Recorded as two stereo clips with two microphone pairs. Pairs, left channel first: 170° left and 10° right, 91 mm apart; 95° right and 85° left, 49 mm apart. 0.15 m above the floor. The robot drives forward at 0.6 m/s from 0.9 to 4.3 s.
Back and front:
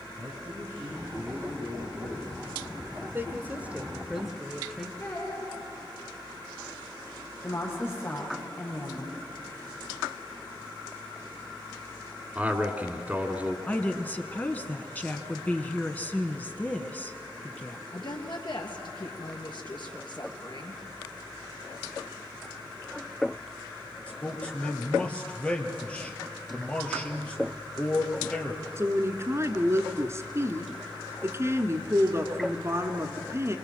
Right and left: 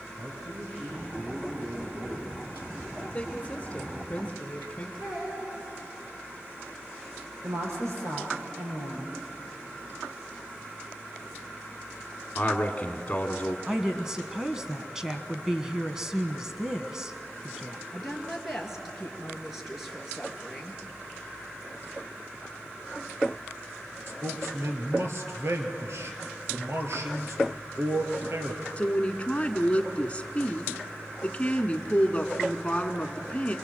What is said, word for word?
They consistent. Princeton is true. The moss is soft and warm. I reckon daughters will... I didn't suppose that chap would be here as soon as this. Yeah. I've done my best to keep my mistress from suffering. Spokesmen must vanquish the Martians or perish. So when he tried to lift his feet, the candy pulled up from the bottom of the pants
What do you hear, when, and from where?
0.2 s a man speaking: 55° left, 9 m; by 3.0 s 65° left, 8.5 m
3.1 s a woman speaking: 55° right, 1.9 m; by 4.9 s 95° right, 1.8 m
5.0 s a child speaking: 125° left, 7.5 m
7.4 s a woman speaking: 105° left, 9.5 m
12.3 s a man speaking: 65° right, 1.6 m
13.7 s a woman speaking: 140° left, 1.4 m
17.9 s a woman speaking: 170° left, 3 m
24.1 s a man speaking: 95° left, 3.5 m
28.8 s a woman speaking: 45° right, 1.4 m